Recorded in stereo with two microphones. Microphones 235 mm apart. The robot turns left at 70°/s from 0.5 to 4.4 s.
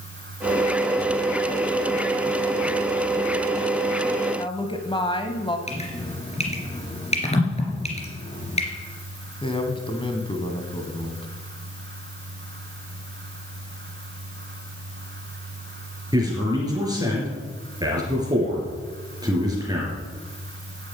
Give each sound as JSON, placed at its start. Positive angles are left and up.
{"t": 4.4, "sound": "a woman speaking", "side_deg": 25, "distance_m": 1.1}
{"t": 5.7, "sound": "dripping", "side_deg": 30, "distance_m": 3.0}
{"t": 9.4, "sound": "a man speaking", "side_deg": 20, "distance_m": 2.0}
{"t": 16.1, "sound": "a man speaking", "side_deg": -15, "distance_m": 4.0}